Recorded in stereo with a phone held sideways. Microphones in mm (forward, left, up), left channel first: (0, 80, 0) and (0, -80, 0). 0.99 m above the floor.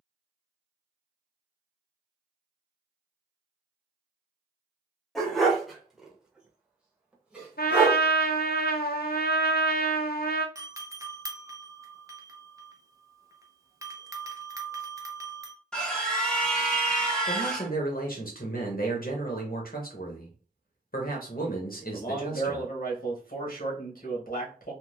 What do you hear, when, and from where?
5.2 s a dog barking: centre (ahead or behind), 0.9 m; by 8.0 s 5° right (ahead or behind), 1.4 m
7.6 s a trumpet: 75° left (ahead or behind), 0.6 m
10.6 s a doorbell: 20° right (ahead or behind), 0.6 m
15.7 s a scream: 5° left (ahead or behind), 0.8 m
17.3 s a man speaking: 65° left (ahead or behind), 0.8 m
21.9 s a man speaking: 60° left (ahead or behind), 1.0 m